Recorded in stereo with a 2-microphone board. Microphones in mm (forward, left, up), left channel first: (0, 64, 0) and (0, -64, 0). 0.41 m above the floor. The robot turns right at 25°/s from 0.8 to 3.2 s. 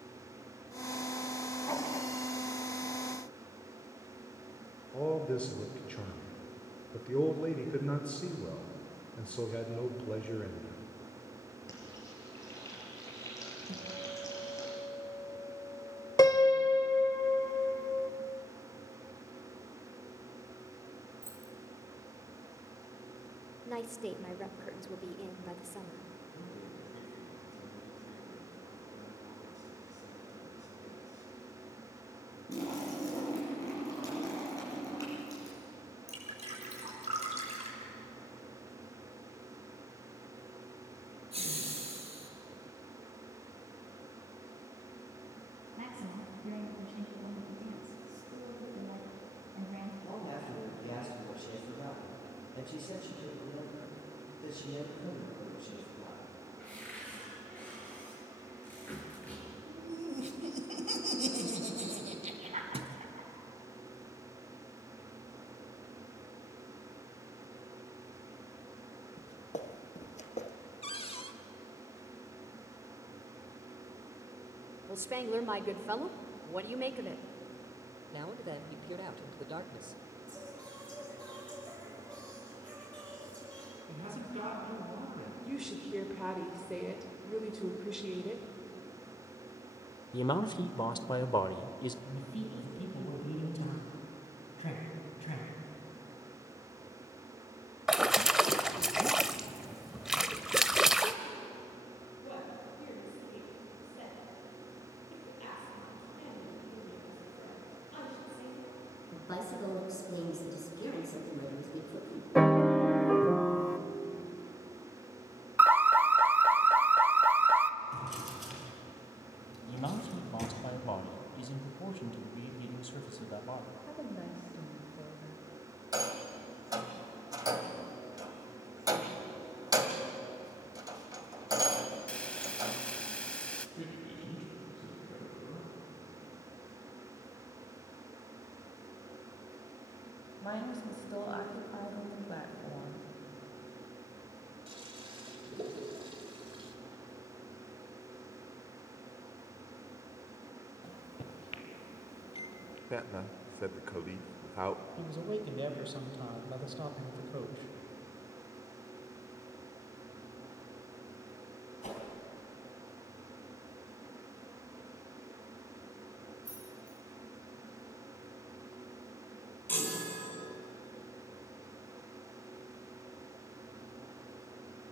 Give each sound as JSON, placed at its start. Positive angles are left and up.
{"t": 4.9, "sound": "a man speaking", "side_deg": 10, "distance_m": 1.4}
{"t": 11.7, "sound": "frying", "side_deg": 25, "distance_m": 4.5}
{"t": 13.7, "sound": "a guitar", "side_deg": -70, "distance_m": 4.0}
{"t": 16.2, "sound": "a piano", "side_deg": 30, "distance_m": 1.3}
{"t": 21.2, "sound": "keys jangling", "side_deg": 15, "distance_m": 2.5}
{"t": 23.6, "sound": "a woman speaking", "side_deg": 0, "distance_m": 0.9}
{"t": 26.3, "sound": "a man speaking", "side_deg": 60, "distance_m": 5.5}
{"t": 32.5, "sound": "a splash", "side_deg": 25, "distance_m": 6.0}
{"t": 36.1, "sound": "dripping", "side_deg": -55, "distance_m": 6.0}
{"t": 41.3, "sound": "laughter", "side_deg": -50, "distance_m": 6.5}
{"t": 45.8, "sound": "a woman speaking", "side_deg": -65, "distance_m": 3.0}
{"t": 50.0, "sound": "a man speaking", "side_deg": 35, "distance_m": 8.0}
{"t": 56.6, "sound": "a cupboard door", "side_deg": 15, "distance_m": 6.0}
{"t": 59.7, "sound": "laughter", "side_deg": -65, "distance_m": 2.5}
{"t": 62.7, "sound": "a thud", "side_deg": -50, "distance_m": 1.6}
{"t": 69.2, "sound": "footsteps", "side_deg": 50, "distance_m": 1.3}
{"t": 70.8, "sound": "a cupboard door", "side_deg": 50, "distance_m": 1.1}
{"t": 74.9, "sound": "a woman speaking", "side_deg": -20, "distance_m": 0.9}
{"t": 78.1, "sound": "a man speaking", "side_deg": -35, "distance_m": 1.0}
{"t": 80.3, "sound": "singing", "side_deg": 10, "distance_m": 7.5}
{"t": 83.9, "sound": "a man speaking", "side_deg": -50, "distance_m": 4.5}
{"t": 85.4, "sound": "a woman speaking", "side_deg": -5, "distance_m": 1.4}
{"t": 90.1, "sound": "a man speaking", "side_deg": 35, "distance_m": 1.0}
{"t": 92.0, "sound": "a man speaking", "side_deg": 60, "distance_m": 2.5}
{"t": 97.9, "sound": "a splash", "side_deg": -5, "distance_m": 0.7}
{"t": 102.2, "sound": "a woman speaking", "side_deg": 70, "distance_m": 9.0}
{"t": 109.1, "sound": "a woman speaking", "side_deg": 30, "distance_m": 5.0}
{"t": 112.3, "sound": "a piano", "side_deg": 5, "distance_m": 0.6}
{"t": 115.6, "sound": "an alarm", "side_deg": -15, "distance_m": 0.6}
{"t": 117.9, "sound": "a drawer", "side_deg": -5, "distance_m": 5.5}
{"t": 119.7, "sound": "a man speaking", "side_deg": 45, "distance_m": 2.0}
{"t": 123.9, "sound": "a woman speaking", "side_deg": 10, "distance_m": 1.6}
{"t": 125.9, "sound": "a rattle", "side_deg": -30, "distance_m": 1.9}
{"t": 132.1, "sound": "frying", "side_deg": 10, "distance_m": 0.8}
{"t": 133.8, "sound": "a man speaking", "side_deg": 30, "distance_m": 6.0}
{"t": 140.4, "sound": "a woman speaking", "side_deg": 35, "distance_m": 2.5}
{"t": 144.7, "sound": "a toilet flushing", "side_deg": -45, "distance_m": 1.8}
{"t": 150.8, "sound": "a microwave", "side_deg": 50, "distance_m": 1.4}
{"t": 152.9, "sound": "a man speaking", "side_deg": -15, "distance_m": 1.0}
{"t": 155.0, "sound": "a man speaking", "side_deg": -40, "distance_m": 2.0}
{"t": 161.8, "sound": "a whoosh", "side_deg": 70, "distance_m": 3.5}
{"t": 166.4, "sound": "keys jangling", "side_deg": 70, "distance_m": 7.0}
{"t": 169.7, "sound": "a chime", "side_deg": 15, "distance_m": 3.0}